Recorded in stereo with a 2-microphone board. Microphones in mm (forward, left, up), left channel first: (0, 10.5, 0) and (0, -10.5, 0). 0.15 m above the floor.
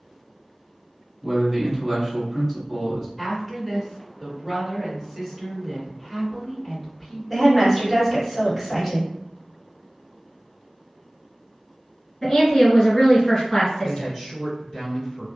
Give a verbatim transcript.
whether the intellectual principle is... After this, the brother and sister lived happily and peacefully. The headmaster does get so excited. But Anthea was a really first-class sister. They had short, downy fur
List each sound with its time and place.
1.2 s a man speaking: 10° right (ahead or behind), 1.4 m
3.2 s a woman speaking: centre (ahead or behind), 1.8 m
7.3 s a woman speaking: 5° right (ahead or behind), 1.7 m
12.2 s a woman speaking: 30° left (ahead or behind), 1.5 m
13.8 s a woman speaking: 30° left (ahead or behind), 1.9 m